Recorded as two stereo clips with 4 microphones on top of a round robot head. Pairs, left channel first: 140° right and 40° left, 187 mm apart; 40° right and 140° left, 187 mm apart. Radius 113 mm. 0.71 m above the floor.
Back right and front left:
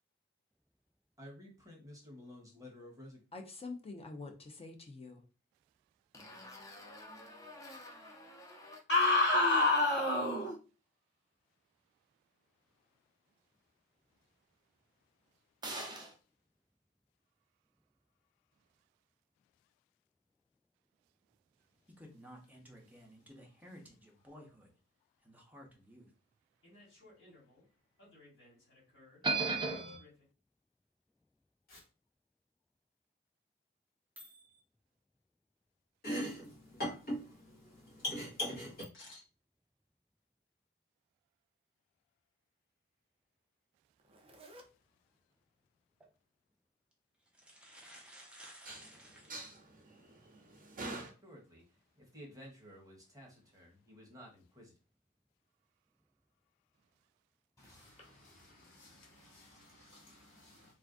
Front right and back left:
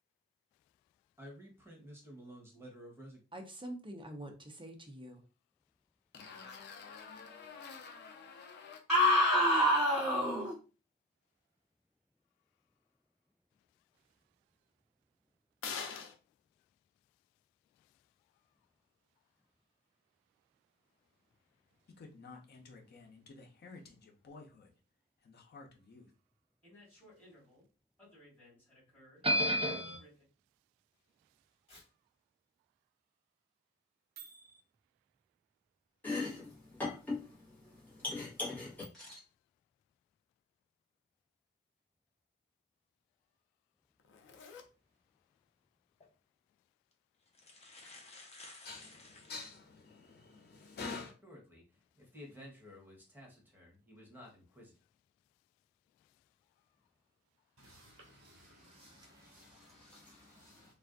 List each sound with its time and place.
1.2 s a man speaking: 85° left, 1.0 m
3.3 s a woman speaking: 175° right, 0.6 m
6.1 s a zipper: 70° right, 0.6 m
8.9 s a scream: 130° right, 2.5 m
15.6 s a gunshot: 30° right, 0.6 m
21.9 s a man speaking: 45° right, 0.8 m
26.6 s a man speaking: 120° right, 2.5 m
29.2 s a bell: 95° left, 0.8 m
31.7 s tearing paper: 100° right, 2 m
34.2 s a microwave: 120° left, 0.5 m
36.0 s chopping: 120° right, 1.5 m
38.9 s a camera shutter: 125° right, 1.9 m
44.0 s a zipper: 25° right, 0.5 m
46.0 s crumpling: 45° right, 0.8 m
48.6 s dishes clattering: 5° right, 0.7 m
51.2 s a man speaking: 80° left, 1.0 m
57.6 s footsteps: 145° left, 1.2 m; by 60.7 s 110° right, 1.8 m